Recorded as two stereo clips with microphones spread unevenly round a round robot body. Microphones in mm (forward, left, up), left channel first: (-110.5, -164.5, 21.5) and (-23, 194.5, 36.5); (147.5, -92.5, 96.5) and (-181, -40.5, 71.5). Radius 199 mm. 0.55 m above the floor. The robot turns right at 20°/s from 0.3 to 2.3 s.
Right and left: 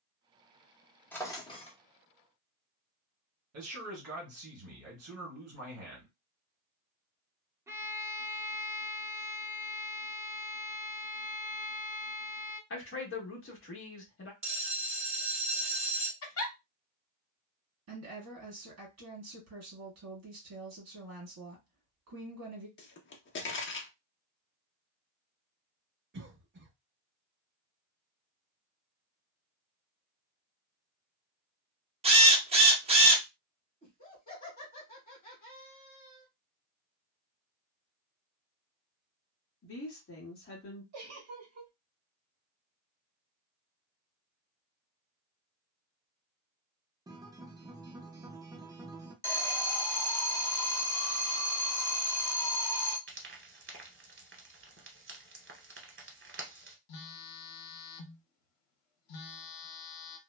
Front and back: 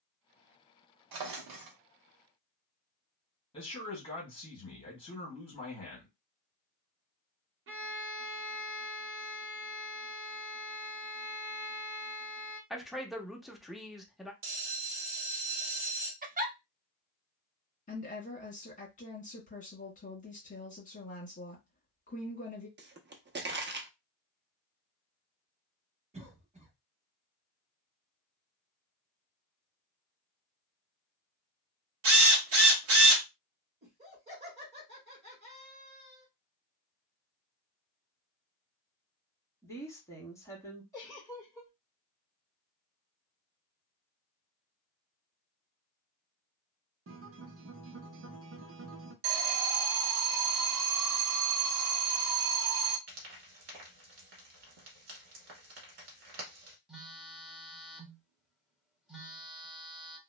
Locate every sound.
1.1 s a drawer: 170° left, 0.7 m; by 1.8 s 175° right, 0.7 m
3.5 s a man speaking: 60° left, 1.5 m
7.7 s a violin: 160° left, 0.6 m
12.7 s a man speaking: 105° right, 0.8 m
14.4 s a bell: 135° left, 1.1 m
16.2 s a giggle: 135° right, 0.8 m
17.9 s a woman speaking: 55° left, 1.6 m
22.8 s a pop: 145° right, 0.7 m
26.1 s a cough: 120° left, 0.9 m
32.0 s a drill: 150° left, 0.9 m
33.8 s laughter: 155° right, 1.6 m
39.6 s a woman speaking: 90° right, 1.3 m
40.9 s a giggle: 75° left, 1.0 m
47.1 s a guitar: 155° left, 0.6 m
49.2 s an alarm: 175° left, 1.1 m
53.1 s frying: 135° left, 1.1 m
56.9 s a phone buzzing: 100° right, 0.6 m